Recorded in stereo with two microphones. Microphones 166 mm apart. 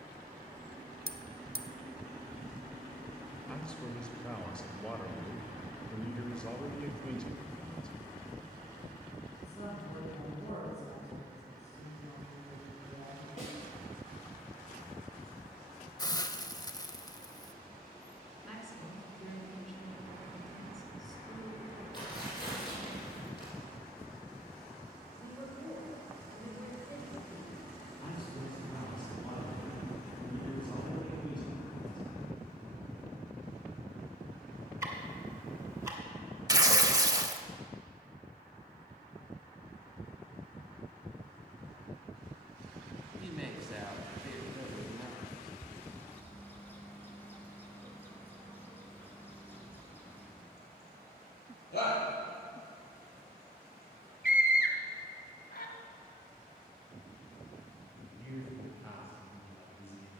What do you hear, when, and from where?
1.1 s a bell: 65° right (ahead or behind), 0.6 m
3.5 s a man speaking: 5° left (ahead or behind), 0.9 m
9.4 s a woman speaking: 45° left (ahead or behind), 4.5 m
13.4 s a snare drum: 50° left (ahead or behind), 5 m
16.0 s a hiss: 25° left (ahead or behind), 0.6 m
18.4 s a woman speaking: centre (ahead or behind), 3.5 m
21.9 s tearing paper: 25° left (ahead or behind), 4.5 m
25.2 s a woman speaking: 15° left (ahead or behind), 3.5 m
28.0 s a man speaking: 30° left (ahead or behind), 3 m
34.8 s ticking: 20° right (ahead or behind), 1.9 m
36.5 s tearing paper: 20° right (ahead or behind), 0.7 m
43.2 s a woman speaking: 5° right (ahead or behind), 1.6 m
45.6 s a bird: 10° left (ahead or behind), 1.9 m
51.7 s a shout: 80° left, 6 m
54.2 s a scream: 65° left (ahead or behind), 2 m
58.2 s a man speaking: 15° left (ahead or behind), 5 m